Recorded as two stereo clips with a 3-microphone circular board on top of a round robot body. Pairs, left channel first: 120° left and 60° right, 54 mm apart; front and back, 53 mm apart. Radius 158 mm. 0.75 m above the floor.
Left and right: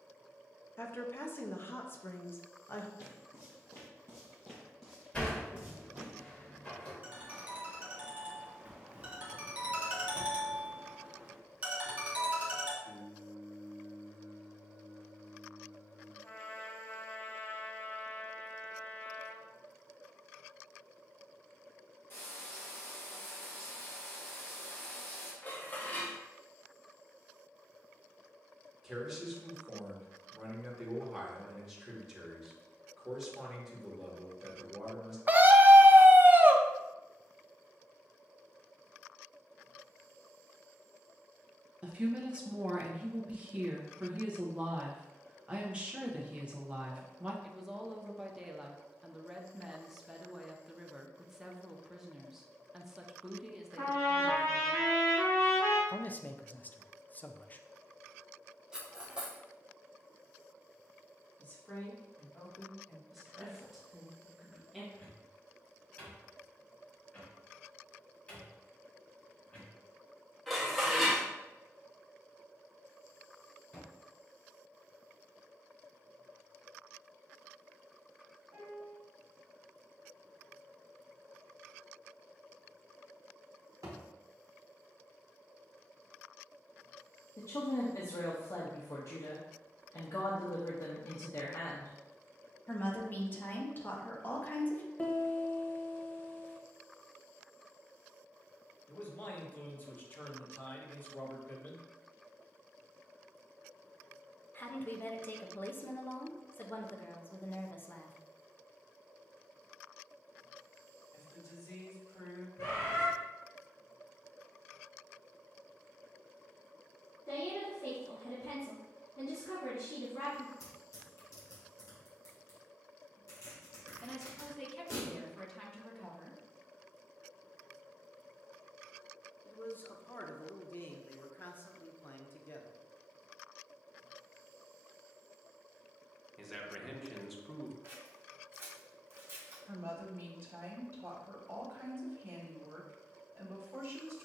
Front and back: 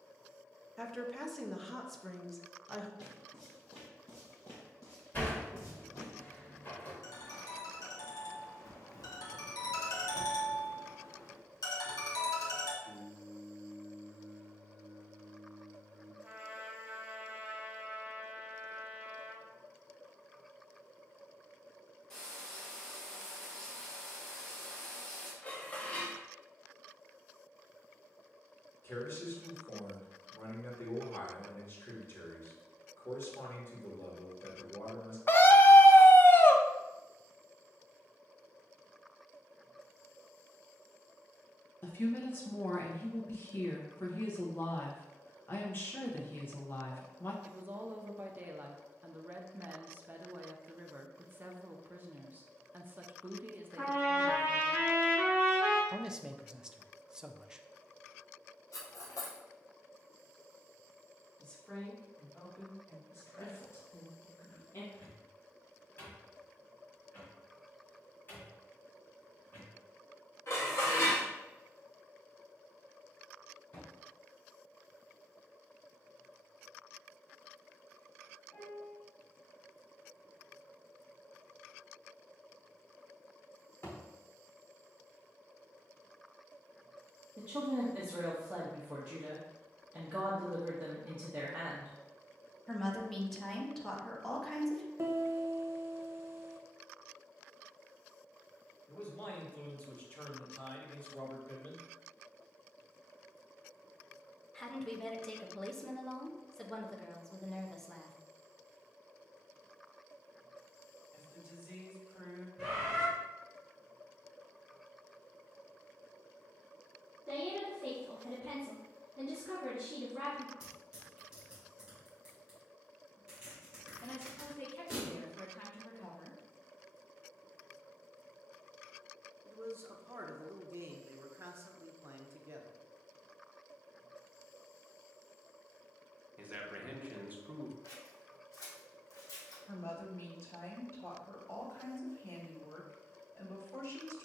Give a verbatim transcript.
After passing the hot springs, I... Terraces were formed running up the Ohio and its tributaries, corresponding to the level that the water must... A few minutes more and he will be here, for he is alive. I am sure that he is alive. What? It was all over by daylight, and the red men sped away up the river with several prisoners, and such booty as they could find. Harness makers, Esther. So much. Frank and open and perfect and epic. The children of Israel fled before Judah, and God delivered them into their hand. Her mother, meantime, taught her all kinds of... It was my influence which turned the tide against Robert Goodman. Hadn't we better take a policeman along? Said one of the girls with a nervous laugh. If the disease proved... Diana the Faithful had a pencil and discovered a sheet of writing. And I suppose they kept it there for a time to recover. It was a part of a little game they were constantly playing together. His apprehensions proved. Her mother, meantime, taught her all kinds of handiwork, and before she was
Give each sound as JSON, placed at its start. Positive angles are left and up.
{"t": 0.8, "sound": "a woman speaking", "azimuth_deg": 85, "distance_m": 0.9}
{"t": 3.0, "sound": "footsteps", "azimuth_deg": 95, "distance_m": 1.8}
{"t": 5.1, "sound": "a sliding door", "azimuth_deg": 55, "distance_m": 2.0}
{"t": 7.0, "sound": "a ringtone", "azimuth_deg": 5, "distance_m": 1.0}
{"t": 12.8, "sound": "singing", "azimuth_deg": 95, "distance_m": 2.0}
{"t": 16.2, "sound": "a trumpet", "azimuth_deg": 140, "distance_m": 0.9}
{"t": 22.1, "sound": "frying", "azimuth_deg": 80, "distance_m": 1.8}
{"t": 25.4, "sound": "dishes clattering", "azimuth_deg": 65, "distance_m": 0.8}
{"t": 28.8, "sound": "a man speaking", "azimuth_deg": 25, "distance_m": 1.6}
{"t": 35.3, "sound": "a scream", "azimuth_deg": -25, "distance_m": 0.7}
{"t": 41.8, "sound": "a woman speaking", "azimuth_deg": -5, "distance_m": 0.8}
{"t": 47.4, "sound": "a woman speaking", "azimuth_deg": -140, "distance_m": 0.7}
{"t": 53.8, "sound": "a trumpet", "azimuth_deg": 120, "distance_m": 1.9}
{"t": 55.9, "sound": "a man speaking", "azimuth_deg": 115, "distance_m": 0.5}
{"t": 58.7, "sound": "cutlery clinking", "azimuth_deg": 15, "distance_m": 0.6}
{"t": 61.4, "sound": "a woman speaking", "azimuth_deg": 70, "distance_m": 1.5}
{"t": 63.1, "sound": "a woman speaking", "azimuth_deg": 30, "distance_m": 1.6}
{"t": 64.9, "sound": "a cupboard door", "azimuth_deg": 55, "distance_m": 2.0}
{"t": 70.5, "sound": "dishes clattering", "azimuth_deg": 35, "distance_m": 1.1}
{"t": 73.7, "sound": "a thud", "azimuth_deg": 60, "distance_m": 2.0}
{"t": 78.5, "sound": "a piano", "azimuth_deg": -30, "distance_m": 1.7}
{"t": 83.8, "sound": "a thud", "azimuth_deg": -45, "distance_m": 1.0}
{"t": 87.4, "sound": "a woman speaking", "azimuth_deg": 115, "distance_m": 0.8}
{"t": 92.7, "sound": "a woman speaking", "azimuth_deg": 85, "distance_m": 1.3}
{"t": 95.0, "sound": "a piano", "azimuth_deg": 170, "distance_m": 1.0}
{"t": 98.9, "sound": "a man speaking", "azimuth_deg": 65, "distance_m": 1.2}
{"t": 104.5, "sound": "a woman speaking", "azimuth_deg": 80, "distance_m": 0.8}
{"t": 111.1, "sound": "a woman speaking", "azimuth_deg": 110, "distance_m": 2.0}
{"t": 112.6, "sound": "a bird", "azimuth_deg": 90, "distance_m": 0.8}
{"t": 117.3, "sound": "a woman speaking", "azimuth_deg": 115, "distance_m": 2.0}
{"t": 120.6, "sound": "tearing paper", "azimuth_deg": 105, "distance_m": 1.8}
{"t": 124.0, "sound": "a woman speaking", "azimuth_deg": 40, "distance_m": 1.3}
{"t": 129.4, "sound": "a man speaking", "azimuth_deg": 160, "distance_m": 0.8}
{"t": 136.4, "sound": "a man speaking", "azimuth_deg": -145, "distance_m": 1.0}
{"t": 137.8, "sound": "scissors", "azimuth_deg": -10, "distance_m": 0.8}
{"t": 139.7, "sound": "a woman speaking", "azimuth_deg": -20, "distance_m": 1.5}